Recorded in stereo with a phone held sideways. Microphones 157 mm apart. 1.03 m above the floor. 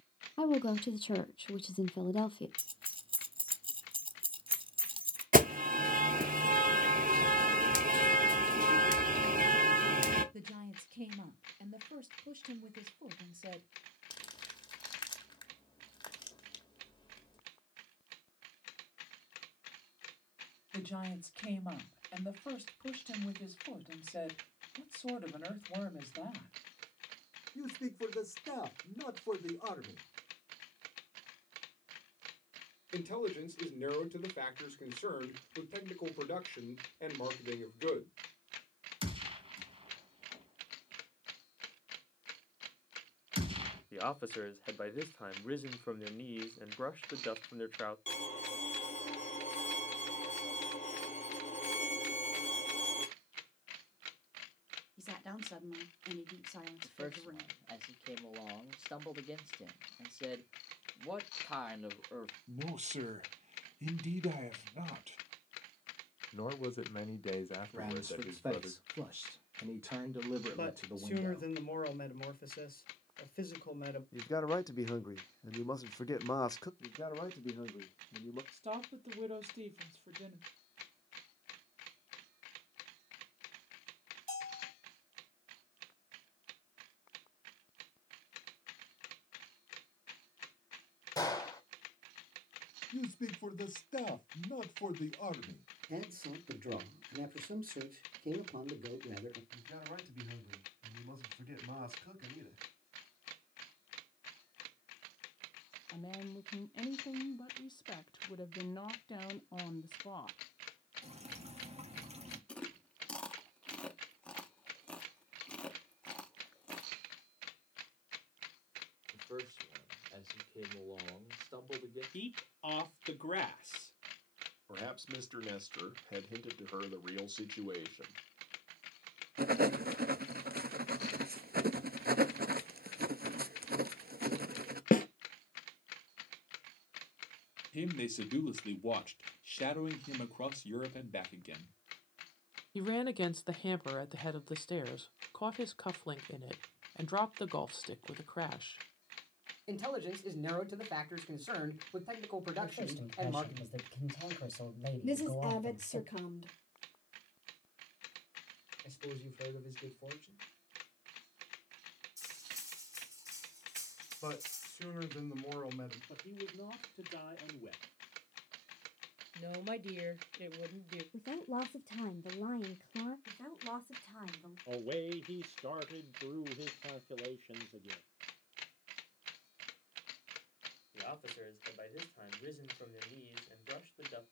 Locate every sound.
0.4 s a woman speaking: 30° left (ahead or behind), 0.8 m
2.6 s keys jangling: 35° right (ahead or behind), 0.7 m
5.3 s an alarm: 60° right (ahead or behind), 1.6 m
10.3 s a woman speaking: 60° right (ahead or behind), 1.7 m
14.1 s crumpling: 30° left (ahead or behind), 1.7 m
20.7 s a woman speaking: 10° left (ahead or behind), 5 m
27.6 s a man speaking: 20° left (ahead or behind), 3.5 m
32.9 s a man speaking: 60° left (ahead or behind), 3 m
39.0 s a gunshot: 35° right (ahead or behind), 2.5 m
43.9 s a man speaking: 10° left (ahead or behind), 1.0 m
48.1 s a violin: 50° left (ahead or behind), 3.5 m
55.0 s a woman speaking: centre (ahead or behind), 2 m
56.8 s a man speaking: 5° right (ahead or behind), 1.4 m
62.5 s a man speaking: 50° right (ahead or behind), 1.5 m
66.3 s a man speaking: 40° left (ahead or behind), 1.0 m
67.7 s a man speaking: 15° right (ahead or behind), 1.5 m
70.6 s a man speaking: 70° left (ahead or behind), 2 m
74.1 s a man speaking: 25° left (ahead or behind), 0.7 m
76.8 s a man speaking: 30° left (ahead or behind), 1.2 m
78.5 s a woman speaking: 45° right (ahead or behind), 1.9 m
84.3 s a bell: 55° left (ahead or behind), 4 m
91.2 s a gunshot: 25° left (ahead or behind), 5 m
92.9 s a man speaking: 55° left (ahead or behind), 1.7 m
95.9 s a man speaking: 65° right (ahead or behind), 2.5 m
99.5 s a man speaking: 80° right, 3.5 m
105.9 s a woman speaking: 30° left (ahead or behind), 0.9 m
111.0 s dripping: 40° right (ahead or behind), 1.8 m
112.5 s chewing: 5° left (ahead or behind), 1.3 m
119.1 s a man speaking: 25° right (ahead or behind), 3 m
122.1 s a man speaking: 55° left (ahead or behind), 1.7 m
124.7 s a man speaking: 30° right (ahead or behind), 1.7 m
129.4 s writing: 75° right (ahead or behind), 0.6 m
134.9 s a snare drum: 60° left (ahead or behind), 0.7 m
137.7 s a man speaking: 55° left (ahead or behind), 2 m
142.8 s a woman speaking: 30° left (ahead or behind), 0.8 m
149.7 s a man speaking: 30° right (ahead or behind), 2.5 m
152.6 s a woman speaking: 50° left (ahead or behind), 5 m
155.0 s a woman speaking: 50° left (ahead or behind), 2.5 m
158.8 s a man speaking: 60° left (ahead or behind), 3.5 m
162.2 s cutlery clinking: 20° right (ahead or behind), 2.5 m
164.2 s a man speaking: 20° left (ahead or behind), 5 m
166.1 s a man speaking: 80° left, 1.6 m
169.3 s a woman speaking: 75° right (ahead or behind), 1.3 m
171.1 s a woman speaking: 50° left (ahead or behind), 0.7 m
173.3 s a woman speaking: 10° left (ahead or behind), 2.5 m
174.7 s a man speaking: 45° right (ahead or behind), 0.8 m
180.9 s a man speaking: 70° left (ahead or behind), 3 m